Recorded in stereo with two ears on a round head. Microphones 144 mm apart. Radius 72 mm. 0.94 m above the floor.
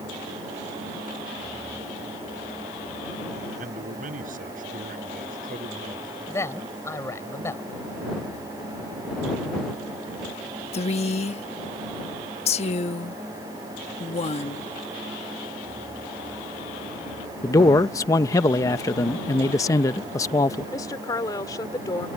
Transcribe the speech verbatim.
And there were many such during those troubled months. Then I rang the bell. Three, two, one. The door swung heavily after them, and they descended a small flight. Mister Carlyle shut the door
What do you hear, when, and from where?
3.6 s a man speaking: 55° right (ahead or behind)
6.3 s a man speaking: 20° left (ahead or behind)
10.7 s a woman speaking: 40° left (ahead or behind)
17.4 s a man speaking: 20° left (ahead or behind)
20.7 s a woman speaking: 25° left (ahead or behind)